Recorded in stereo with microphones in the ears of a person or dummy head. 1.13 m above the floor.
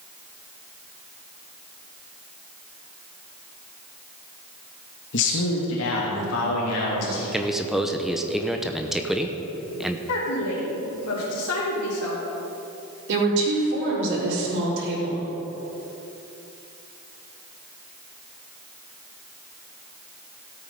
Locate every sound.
5.1 s a man speaking: 60° left (ahead or behind), 1.2 m; by 7.2 s 80° left, 3 m
7.3 s a man speaking: 5° right (ahead or behind), 0.8 m
10.1 s a woman speaking: 80° left, 3.5 m
13.1 s a woman speaking: 65° right (ahead or behind), 4 m